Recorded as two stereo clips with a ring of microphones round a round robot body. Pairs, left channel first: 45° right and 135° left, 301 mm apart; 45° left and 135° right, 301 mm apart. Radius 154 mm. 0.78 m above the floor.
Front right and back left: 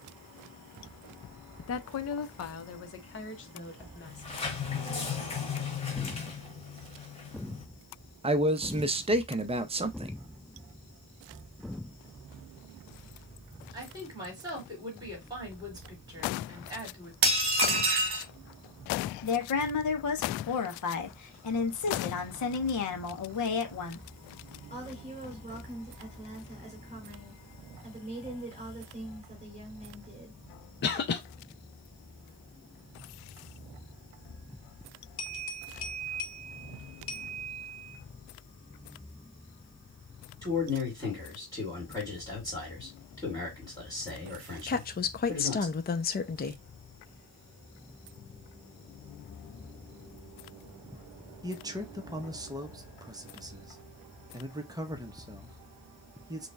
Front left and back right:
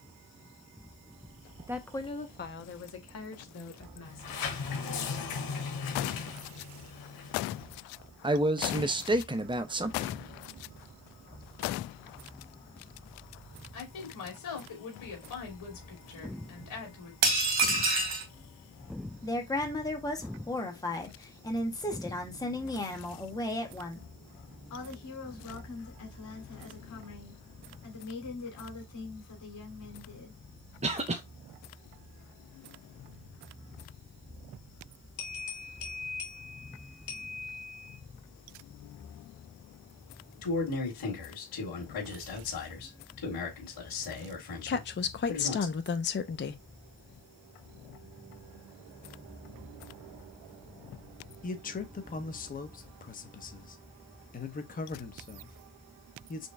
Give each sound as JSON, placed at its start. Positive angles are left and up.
{"t": 1.6, "sound": "a woman speaking", "azimuth_deg": -65, "distance_m": 0.6}
{"t": 4.0, "sound": "a sliding door", "azimuth_deg": 25, "distance_m": 1.2}
{"t": 8.2, "sound": "a man speaking", "azimuth_deg": 175, "distance_m": 0.5}
{"t": 13.7, "sound": "a woman speaking", "azimuth_deg": 60, "distance_m": 2.5}
{"t": 17.2, "sound": "dishes clattering", "azimuth_deg": -175, "distance_m": 1.1}
{"t": 19.2, "sound": "a woman speaking", "azimuth_deg": -30, "distance_m": 1.1}
{"t": 24.7, "sound": "a woman speaking", "azimuth_deg": 65, "distance_m": 3.0}
{"t": 30.8, "sound": "a cough", "azimuth_deg": -75, "distance_m": 0.6}
{"t": 35.2, "sound": "a bell", "azimuth_deg": 0, "distance_m": 2.0}
{"t": 40.4, "sound": "a man speaking", "azimuth_deg": 35, "distance_m": 2.5}
{"t": 44.7, "sound": "a woman speaking", "azimuth_deg": 5, "distance_m": 0.7}
{"t": 51.4, "sound": "a man speaking", "azimuth_deg": 70, "distance_m": 0.8}